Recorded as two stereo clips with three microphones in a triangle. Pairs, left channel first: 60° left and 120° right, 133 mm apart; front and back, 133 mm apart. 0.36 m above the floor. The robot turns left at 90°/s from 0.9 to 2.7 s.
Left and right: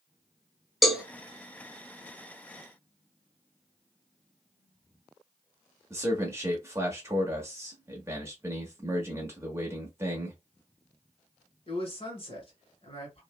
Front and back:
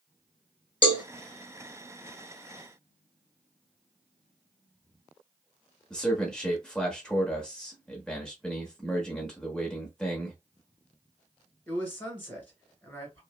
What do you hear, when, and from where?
0.8 s a cowbell: 30° right, 0.6 m; by 1.0 s 45° right, 0.6 m
5.9 s a man speaking: 75° right, 0.9 m
11.7 s a man speaking: 65° left, 1.8 m